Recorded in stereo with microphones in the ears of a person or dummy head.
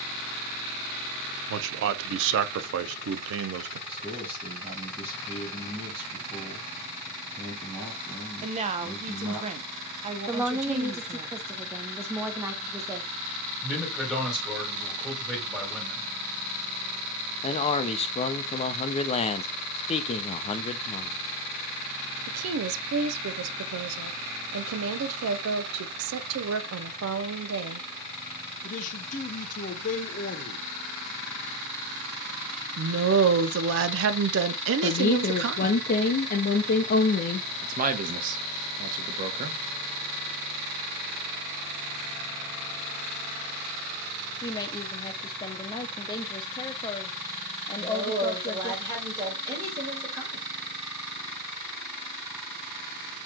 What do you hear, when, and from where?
1.5 s a man speaking: 70° right (ahead or behind), 0.5 m
3.9 s a man speaking: 5° right (ahead or behind), 1.9 m
8.4 s a woman speaking: 35° right (ahead or behind), 0.6 m
10.3 s a woman speaking: 10° right (ahead or behind), 0.8 m
13.6 s a man speaking: centre (ahead or behind), 2.0 m
17.4 s a man speaking: 30° left (ahead or behind), 0.5 m
22.3 s a woman speaking: 85° right, 0.5 m
28.6 s a man speaking: 45° left (ahead or behind), 0.9 m
32.8 s a woman speaking: 65° right (ahead or behind), 0.6 m
34.8 s a woman speaking: 50° left (ahead or behind), 0.5 m
37.6 s a man speaking: 45° right (ahead or behind), 0.9 m
44.4 s a woman speaking: 20° left (ahead or behind), 0.7 m
47.7 s a woman speaking: 25° right (ahead or behind), 2 m